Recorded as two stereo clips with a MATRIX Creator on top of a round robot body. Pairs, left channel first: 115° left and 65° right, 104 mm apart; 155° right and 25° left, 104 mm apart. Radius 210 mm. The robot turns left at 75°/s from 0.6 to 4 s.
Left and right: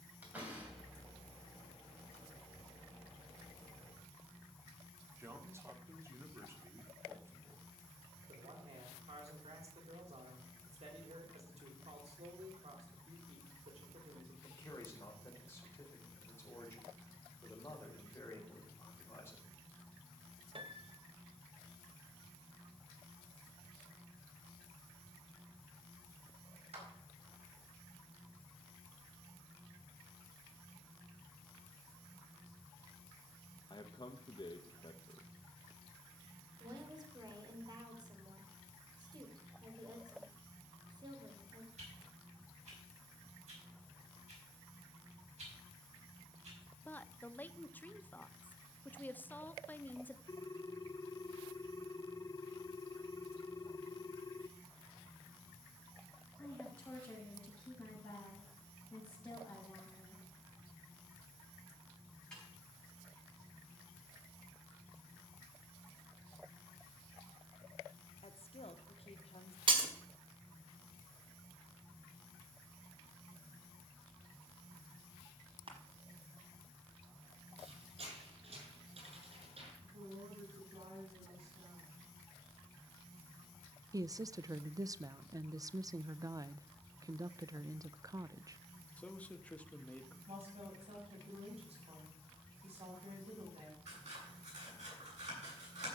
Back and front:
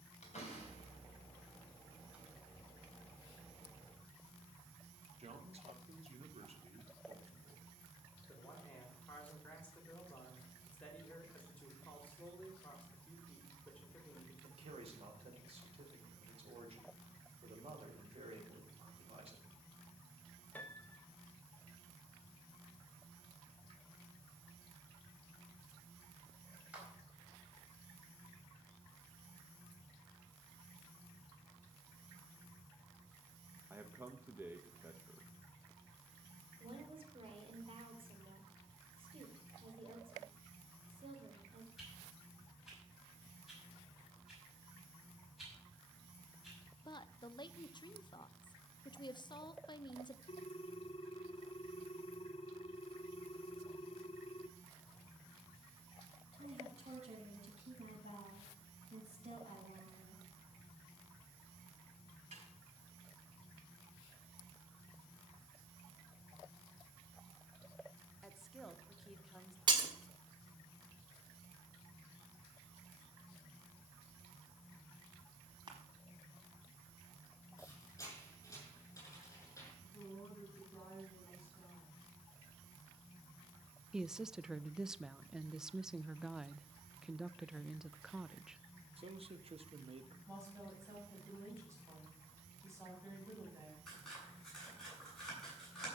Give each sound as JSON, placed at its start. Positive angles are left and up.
{"t": 0.2, "sound": "a door slam", "azimuth_deg": -145, "distance_m": 3.0}
{"t": 5.2, "sound": "a man speaking", "azimuth_deg": 0, "distance_m": 2.0}
{"t": 8.3, "sound": "a man speaking", "azimuth_deg": -80, "distance_m": 3.5}
{"t": 14.4, "sound": "a man speaking", "azimuth_deg": 45, "distance_m": 4.0}
{"t": 20.6, "sound": "a piano", "azimuth_deg": -85, "distance_m": 1.2}
{"t": 26.7, "sound": "a clap", "azimuth_deg": -60, "distance_m": 4.5}
{"t": 33.7, "sound": "a man speaking", "azimuth_deg": 85, "distance_m": 1.2}
{"t": 36.6, "sound": "a woman speaking", "azimuth_deg": -15, "distance_m": 2.5}
{"t": 41.8, "sound": "a whoosh", "azimuth_deg": -65, "distance_m": 6.5}
{"t": 46.9, "sound": "a woman speaking", "azimuth_deg": 180, "distance_m": 0.8}
{"t": 50.3, "sound": "a ringtone", "azimuth_deg": 170, "distance_m": 0.7}
{"t": 56.4, "sound": "a woman speaking", "azimuth_deg": 40, "distance_m": 6.0}
{"t": 62.3, "sound": "a snare drum", "azimuth_deg": 30, "distance_m": 5.5}
{"t": 68.2, "sound": "a woman speaking", "azimuth_deg": 110, "distance_m": 1.4}
{"t": 69.7, "sound": "breaking glass", "azimuth_deg": -25, "distance_m": 1.5}
{"t": 75.7, "sound": "crushing", "azimuth_deg": -30, "distance_m": 0.9}
{"t": 77.6, "sound": "a squeak", "azimuth_deg": -95, "distance_m": 7.5}
{"t": 79.8, "sound": "a woman speaking", "azimuth_deg": -95, "distance_m": 5.0}
{"t": 83.9, "sound": "a woman speaking", "azimuth_deg": -60, "distance_m": 0.6}
{"t": 89.0, "sound": "a man speaking", "azimuth_deg": 35, "distance_m": 1.2}
{"t": 90.3, "sound": "a woman speaking", "azimuth_deg": -45, "distance_m": 5.5}
{"t": 93.9, "sound": "scissors", "azimuth_deg": -70, "distance_m": 8.0}